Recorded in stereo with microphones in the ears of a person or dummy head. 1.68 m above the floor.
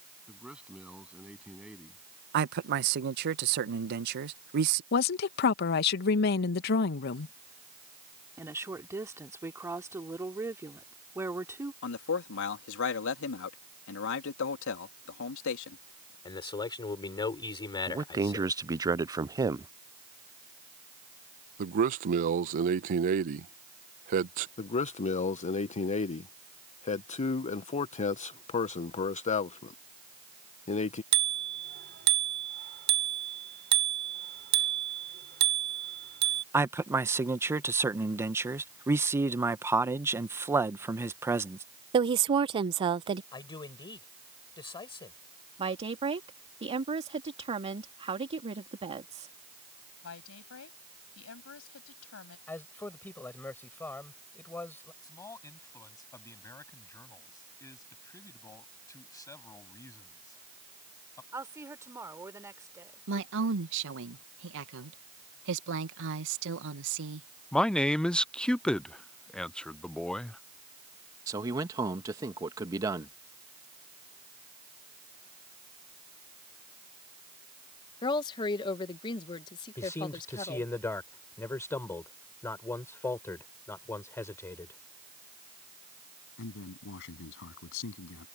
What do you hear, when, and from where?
0.3 s a man speaking: 5° right (ahead or behind)
2.3 s a man speaking: 55° right (ahead or behind)
4.9 s a woman speaking: 60° left (ahead or behind)
8.4 s a woman speaking: 15° right (ahead or behind)
11.8 s a man speaking: 80° left
16.2 s a man speaking: 30° left (ahead or behind)
17.9 s a man speaking: 20° right (ahead or behind)
21.6 s a man speaking: 50° right (ahead or behind)
24.6 s a man speaking: 40° left (ahead or behind)
31.1 s a bicycle bell: 65° right (ahead or behind)
36.5 s a man speaking: 10° right (ahead or behind)
41.9 s a woman speaking: 25° right (ahead or behind)
43.3 s a man speaking: 30° left (ahead or behind)
45.6 s a woman speaking: 30° right (ahead or behind)
50.0 s a woman speaking: 90° left
52.5 s a man speaking: 15° left (ahead or behind)
55.0 s a man speaking: 20° left (ahead or behind)
61.3 s a woman speaking: 15° right (ahead or behind)
63.1 s a woman speaking: 70° right (ahead or behind)
67.5 s a man speaking: 5° left (ahead or behind)
71.3 s a man speaking: 20° right (ahead or behind)
78.0 s a woman speaking: 30° left (ahead or behind)
79.8 s a man speaking: 15° left (ahead or behind)
86.4 s a man speaking: 75° left (ahead or behind)